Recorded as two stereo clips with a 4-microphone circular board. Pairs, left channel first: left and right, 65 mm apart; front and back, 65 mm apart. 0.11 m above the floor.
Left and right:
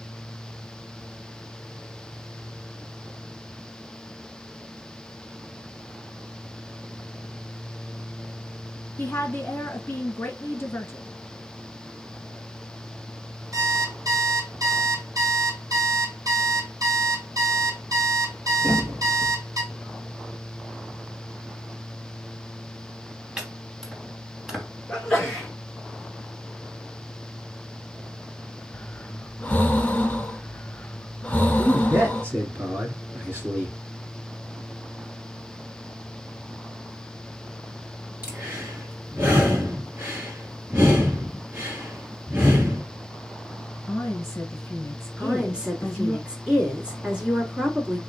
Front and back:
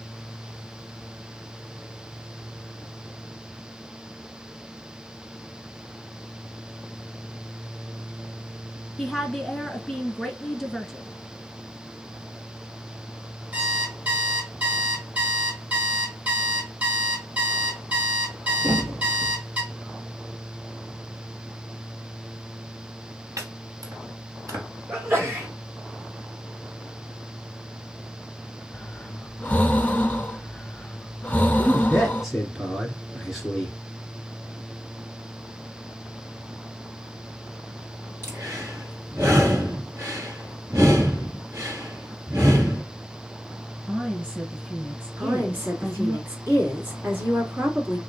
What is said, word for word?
He had the air of being greatly diverted. Said Pod nicely. Fine, said the Phoenix. Fine, said the Phoenix, is, as you are probably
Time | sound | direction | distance
9.0 | a woman speaking | 90° left | 1.3 m
13.5 | an alarm clock | 110° right | 1.2 m
18.6 | a thud | 150° right | 1.1 m
23.4 | chopping | 170° right | 3 m
24.9 | a sneeze | 165° left | 2.0 m
28.7 | breathing | 45° left | 0.5 m
31.6 | a man speaking | 95° right | 1.9 m
38.2 | breathing | 145° right | 2 m
43.9 | a woman speaking | 110° left | 1.2 m
45.2 | a woman speaking | 150° right | 1.6 m